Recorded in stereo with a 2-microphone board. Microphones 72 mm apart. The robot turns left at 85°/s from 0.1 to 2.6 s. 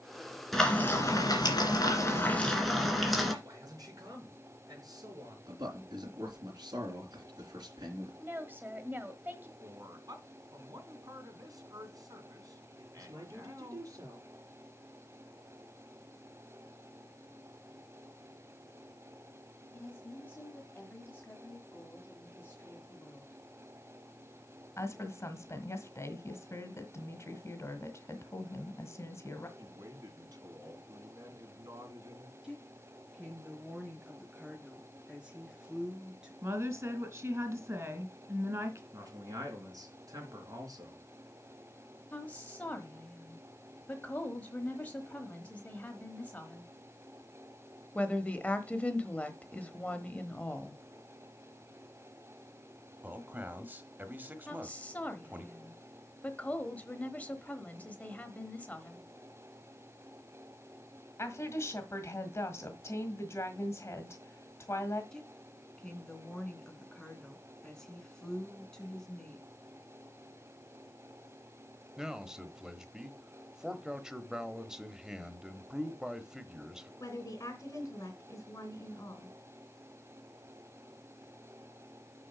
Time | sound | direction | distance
0.5 | frying | straight behind | 2 m
3.4 | a man speaking | 60° right (ahead or behind) | 4 m
5.5 | a man speaking | 70° right (ahead or behind) | 3 m
8.2 | a woman speaking | 30° right (ahead or behind) | 1.5 m
9.6 | a man speaking | 60° right (ahead or behind) | 2.5 m
12.8 | a woman speaking | 55° right (ahead or behind) | 5 m
19.7 | a woman speaking | 25° left (ahead or behind) | 1.9 m
24.8 | a woman speaking | 40° left (ahead or behind) | 1.5 m
29.6 | a man speaking | 65° right (ahead or behind) | 2 m
32.4 | a woman speaking | 10° right (ahead or behind) | 4.5 m
36.4 | a woman speaking | 40° right (ahead or behind) | 2 m
38.9 | a man speaking | 60° right (ahead or behind) | 4 m
42.1 | a woman speaking | 20° left (ahead or behind) | 1.3 m
48.0 | a woman speaking | 20° left (ahead or behind) | 0.9 m
53.0 | a man speaking | 25° right (ahead or behind) | 1.1 m
54.5 | a woman speaking | 20° left (ahead or behind) | 1.1 m
61.2 | a woman speaking | 40° left (ahead or behind) | 1.8 m
65.1 | a woman speaking | 10° left (ahead or behind) | 2.5 m
72.0 | a man speaking | 10° right (ahead or behind) | 0.9 m
77.0 | a woman speaking | 45° left (ahead or behind) | 3 m